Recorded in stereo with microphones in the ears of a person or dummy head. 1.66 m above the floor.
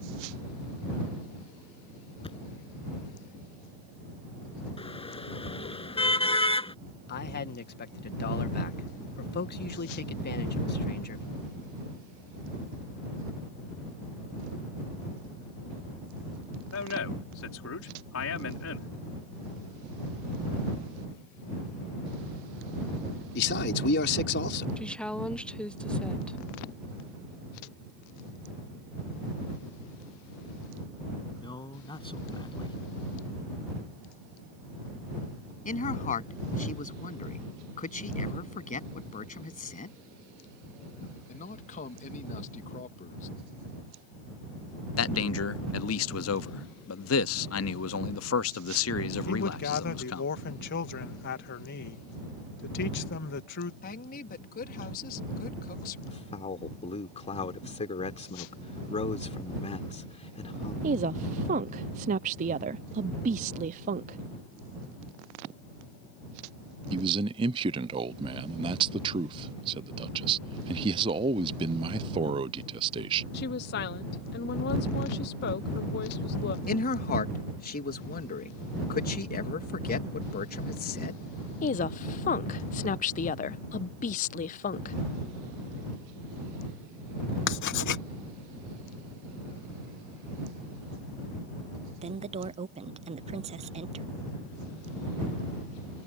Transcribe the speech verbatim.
I hadn't expected a dollar back, for folks usually take advantage of a stranger. No, no, said Scrooge. I am in earnest. Besides, we are six also. She challenged his dissent. No, not so badly. In her heart, she was wondering, could she ever forget what Bertram had said? And not come any nasty croppers. That danger, at least, was over. But this, I knew, was only the first of the series of he relapses that would gather the orphan children at her knee to teach them the truth. Hang me, but good houses, good cooks. A foul blue cloud of cigarette smoke rose from the vents and hung. He's a funk, snapped the other. A beastly funk. He was an impudent old man, and that's the truth, said the Duchess, and he has always been my thorough detestation. She was silent, and when once more she spoke, her voice was low. In her heart, she was wondering, could she ever forget what Bertram had said? He's a funk, snapped the other. A beastly funk. Then the door opened, and the princess entered.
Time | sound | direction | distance
2.2 | a thud | 30° left (ahead or behind) | ?
4.8 | a car horn | 30° left (ahead or behind) | ?
7.1 | a man speaking | 55° left (ahead or behind) | ?
16.7 | a man speaking | 80° left | ?
23.4 | a man speaking | 65° left (ahead or behind) | ?
24.8 | a woman speaking | 5° left (ahead or behind) | ?
31.4 | a man speaking | 25° left (ahead or behind) | ?
35.6 | a man speaking | 40° left (ahead or behind) | ?
41.3 | a man speaking | 45° left (ahead or behind) | ?
45.0 | a man speaking | 80° left | ?
49.2 | a man speaking | 60° left (ahead or behind) | ?
53.8 | a woman speaking | 50° left (ahead or behind) | ?
56.1 | a man speaking | 35° left (ahead or behind) | ?
60.8 | a woman speaking | 40° right (ahead or behind) | ?
66.9 | a man speaking | 25° right (ahead or behind) | ?
73.3 | a woman speaking | 60° left (ahead or behind) | ?
76.7 | a man speaking | 45° left (ahead or behind) | ?
81.6 | a woman speaking | 45° left (ahead or behind) | ?
87.5 | writing | 65° left (ahead or behind) | ?
92.0 | a woman speaking | 30° right (ahead or behind) | ?